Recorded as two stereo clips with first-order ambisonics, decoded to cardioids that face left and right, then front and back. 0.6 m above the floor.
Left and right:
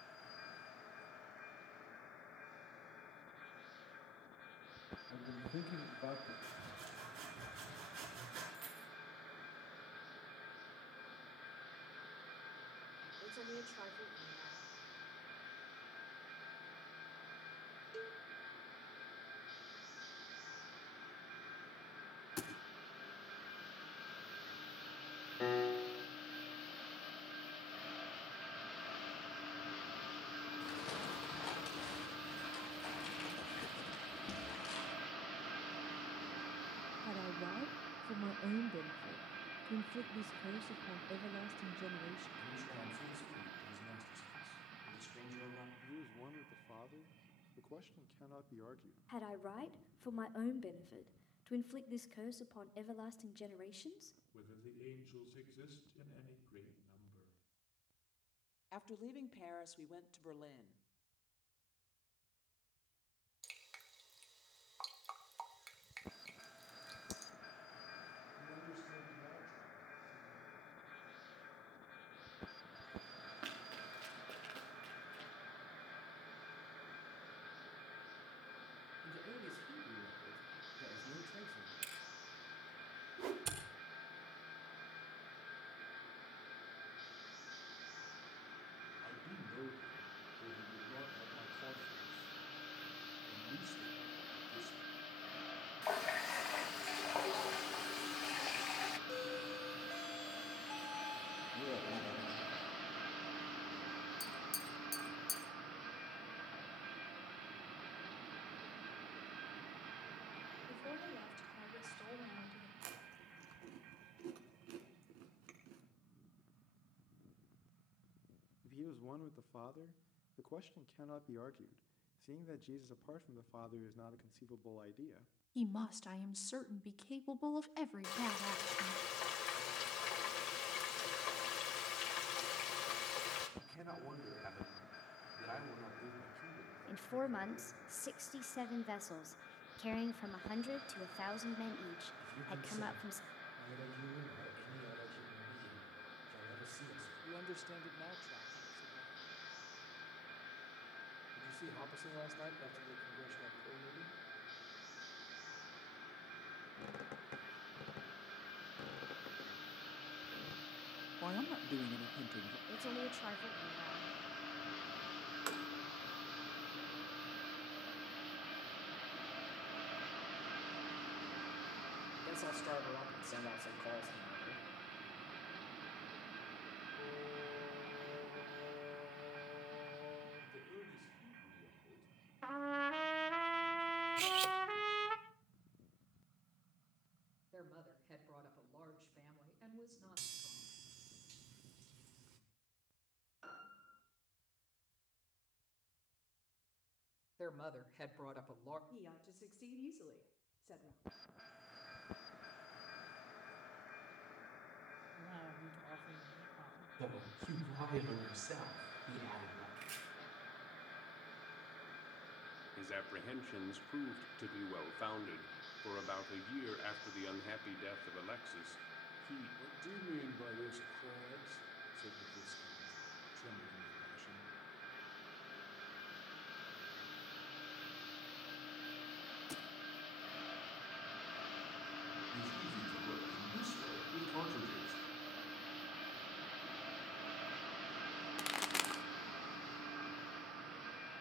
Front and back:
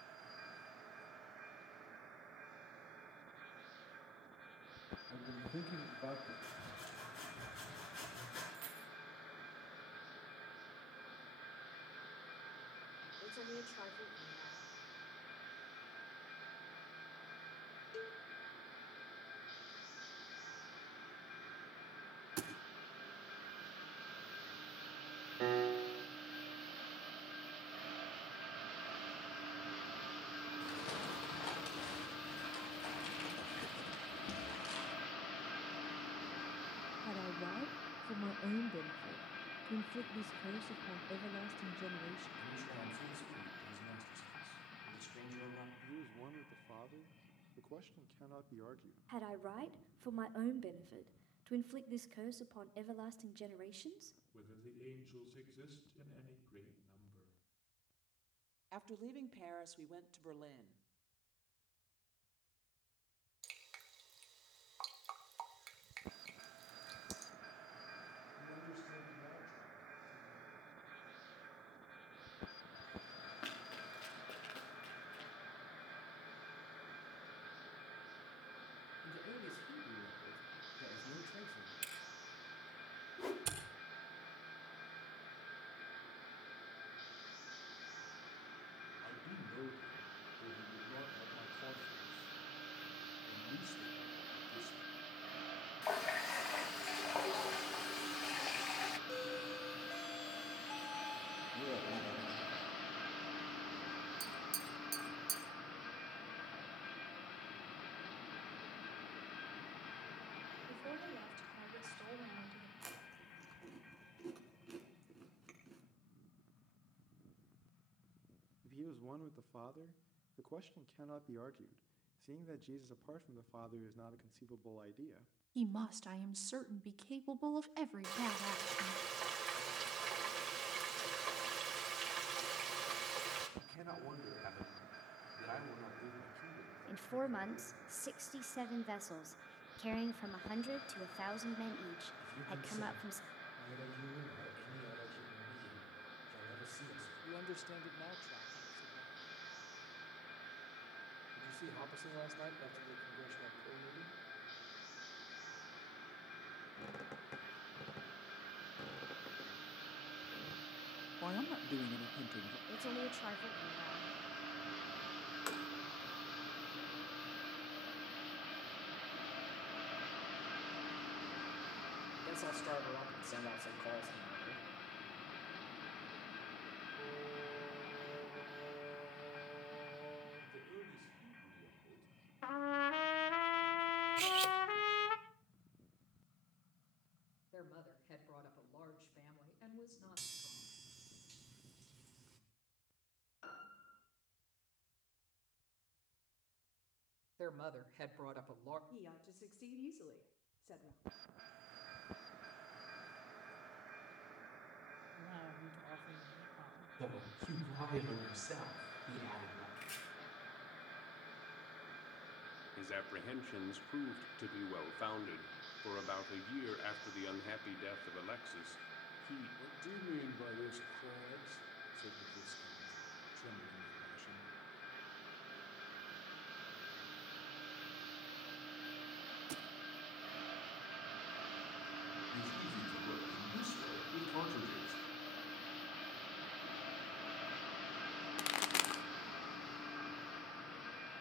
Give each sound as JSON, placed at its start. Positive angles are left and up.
{"t": 5.1, "sound": "a man speaking", "azimuth_deg": 75, "distance_m": 3.0}
{"t": 6.4, "sound": "sawing", "azimuth_deg": -55, "distance_m": 6.5}
{"t": 8.5, "sound": "keys jangling", "azimuth_deg": -145, "distance_m": 3.0}
{"t": 13.2, "sound": "a woman speaking", "azimuth_deg": -45, "distance_m": 2.0}
{"t": 17.9, "sound": "a cowbell", "azimuth_deg": -30, "distance_m": 1.5}
{"t": 22.4, "sound": "a thud", "azimuth_deg": 150, "distance_m": 1.9}
{"t": 25.4, "sound": "a piano", "azimuth_deg": 150, "distance_m": 3.0}
{"t": 30.6, "sound": "crumpling", "azimuth_deg": 35, "distance_m": 7.0}
{"t": 37.0, "sound": "a woman speaking", "azimuth_deg": -70, "distance_m": 0.6}
{"t": 42.4, "sound": "a man speaking", "azimuth_deg": -10, "distance_m": 5.0}
{"t": 45.8, "sound": "a man speaking", "azimuth_deg": 160, "distance_m": 0.8}
{"t": 49.1, "sound": "a woman speaking", "azimuth_deg": 150, "distance_m": 1.3}
{"t": 54.3, "sound": "a man speaking", "azimuth_deg": 80, "distance_m": 6.5}
{"t": 58.7, "sound": "a woman speaking", "azimuth_deg": 140, "distance_m": 1.2}
{"t": 63.4, "sound": "dripping", "azimuth_deg": -155, "distance_m": 1.3}
{"t": 68.4, "sound": "a man speaking", "azimuth_deg": 45, "distance_m": 3.5}
{"t": 73.4, "sound": "running footsteps", "azimuth_deg": -50, "distance_m": 5.0}
{"t": 79.0, "sound": "a man speaking", "azimuth_deg": -20, "distance_m": 4.0}
{"t": 81.8, "sound": "a camera shutter", "azimuth_deg": -140, "distance_m": 5.5}
{"t": 83.2, "sound": "a whoosh", "azimuth_deg": -70, "distance_m": 1.3}
{"t": 89.0, "sound": "a man speaking", "azimuth_deg": -15, "distance_m": 4.0}
{"t": 95.8, "sound": "a running tap", "azimuth_deg": 50, "distance_m": 0.6}
{"t": 99.1, "sound": "a doorbell", "azimuth_deg": 65, "distance_m": 1.1}
{"t": 104.2, "sound": "tapping", "azimuth_deg": 150, "distance_m": 1.5}
{"t": 110.7, "sound": "a woman speaking", "azimuth_deg": 160, "distance_m": 3.0}
{"t": 112.8, "sound": "chewing", "azimuth_deg": -100, "distance_m": 2.0}
{"t": 118.6, "sound": "a man speaking", "azimuth_deg": 115, "distance_m": 0.7}
{"t": 125.5, "sound": "a woman speaking", "azimuth_deg": 150, "distance_m": 0.9}
{"t": 128.0, "sound": "frying", "azimuth_deg": 120, "distance_m": 2.5}
{"t": 133.6, "sound": "a man speaking", "azimuth_deg": -170, "distance_m": 3.5}
{"t": 136.9, "sound": "a woman speaking", "azimuth_deg": 110, "distance_m": 0.8}
{"t": 142.2, "sound": "a man speaking", "azimuth_deg": -95, "distance_m": 4.0}
{"t": 147.2, "sound": "a man speaking", "azimuth_deg": 0, "distance_m": 0.7}
{"t": 151.3, "sound": "a man speaking", "azimuth_deg": 175, "distance_m": 2.5}
{"t": 156.8, "sound": "a squeak", "azimuth_deg": 80, "distance_m": 1.4}
{"t": 161.2, "sound": "a woman speaking", "azimuth_deg": 55, "distance_m": 0.7}
{"t": 162.7, "sound": "a woman speaking", "azimuth_deg": 35, "distance_m": 0.6}
{"t": 165.5, "sound": "tapping", "azimuth_deg": -65, "distance_m": 1.5}
{"t": 172.2, "sound": "a man speaking", "azimuth_deg": 45, "distance_m": 2.5}
{"t": 177.0, "sound": "singing", "azimuth_deg": 80, "distance_m": 1.9}
{"t": 180.4, "sound": "a man speaking", "azimuth_deg": 160, "distance_m": 3.0}
{"t": 182.4, "sound": "a trumpet", "azimuth_deg": -15, "distance_m": 0.9}
{"t": 184.2, "sound": "cutlery clinking", "azimuth_deg": -135, "distance_m": 0.6}
{"t": 187.5, "sound": "a woman speaking", "azimuth_deg": -15, "distance_m": 2.5}
{"t": 190.2, "sound": "a chime", "azimuth_deg": -105, "distance_m": 1.7}
{"t": 193.4, "sound": "a piano", "azimuth_deg": -15, "distance_m": 8.0}
{"t": 197.4, "sound": "a woman speaking", "azimuth_deg": 175, "distance_m": 1.7}
{"t": 198.9, "sound": "a woman speaking", "azimuth_deg": 30, "distance_m": 1.7}
{"t": 205.2, "sound": "a woman speaking", "azimuth_deg": -155, "distance_m": 3.0}
{"t": 207.0, "sound": "a woman speaking", "azimuth_deg": -110, "distance_m": 8.0}
{"t": 209.8, "sound": "chopping", "azimuth_deg": -60, "distance_m": 4.5}
{"t": 212.8, "sound": "a man speaking", "azimuth_deg": 20, "distance_m": 1.4}
{"t": 219.6, "sound": "a man speaking", "azimuth_deg": -10, "distance_m": 2.0}
{"t": 229.5, "sound": "a thud", "azimuth_deg": 170, "distance_m": 0.8}
{"t": 232.3, "sound": "a man speaking", "azimuth_deg": 10, "distance_m": 5.5}
{"t": 238.4, "sound": "a pop", "azimuth_deg": 15, "distance_m": 0.9}